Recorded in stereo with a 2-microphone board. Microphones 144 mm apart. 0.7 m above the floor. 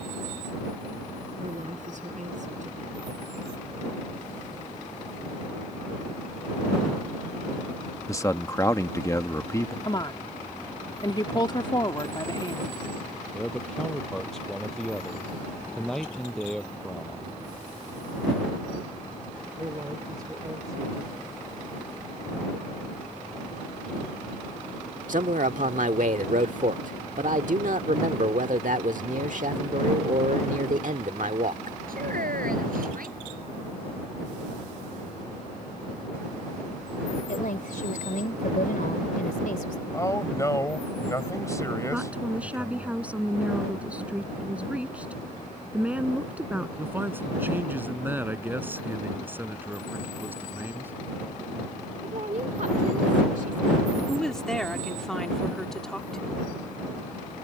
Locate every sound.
1.4 s a woman speaking: 55° right (ahead or behind)
8.1 s a man speaking: 20° left (ahead or behind)
9.8 s a woman speaking: 30° left (ahead or behind)
13.3 s a man speaking: 5° left (ahead or behind)
19.6 s a woman speaking: 30° right (ahead or behind)
25.1 s a man speaking: 60° right (ahead or behind)
31.9 s a woman speaking: 75° right (ahead or behind)
37.3 s a woman speaking: 75° left (ahead or behind)
39.9 s a man speaking: 25° left (ahead or behind)
41.9 s a woman speaking: 10° right (ahead or behind)
46.8 s a man speaking: 15° right (ahead or behind)
52.0 s a woman speaking: 60° right (ahead or behind)
54.1 s a woman speaking: 5° left (ahead or behind)